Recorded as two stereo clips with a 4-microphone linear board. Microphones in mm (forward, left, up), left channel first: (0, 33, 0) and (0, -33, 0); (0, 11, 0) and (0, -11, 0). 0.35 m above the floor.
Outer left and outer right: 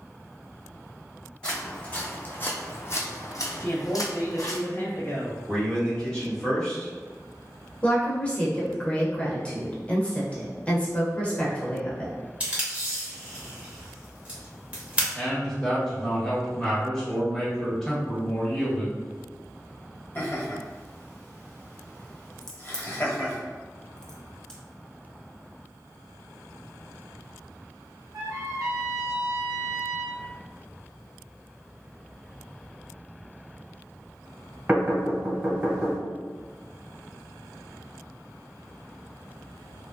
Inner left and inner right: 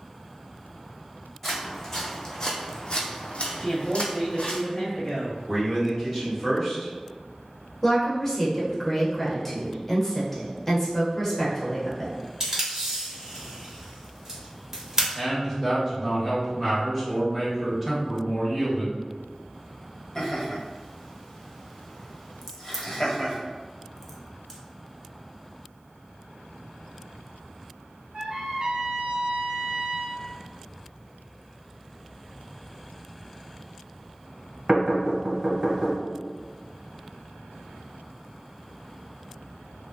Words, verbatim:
She informed me that she would have to go. Were you in the kitchen first? Larkin received it with great gratitude and sipped it and spoke respectfully of it. And that did not help matters or make her temper more yielded.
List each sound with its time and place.
1.4 s footsteps: 15° left (ahead or behind), 1.3 m; by 4.6 s 65° left (ahead or behind), 0.9 m
3.6 s a man speaking: 40° left (ahead or behind), 1.1 m
5.5 s a man speaking: 10° left (ahead or behind), 1.6 m
7.8 s a woman speaking: 20° left (ahead or behind), 0.8 m
12.4 s tape being pulled: 20° right (ahead or behind), 1.2 m
15.2 s a man speaking: 10° left (ahead or behind), 1.3 m
20.1 s laughter: 35° left (ahead or behind), 1.2 m
22.4 s a crack: 10° left (ahead or behind), 0.7 m
28.1 s a trumpet: 75° right (ahead or behind), 0.9 m
34.7 s knocking: 25° right (ahead or behind), 1.7 m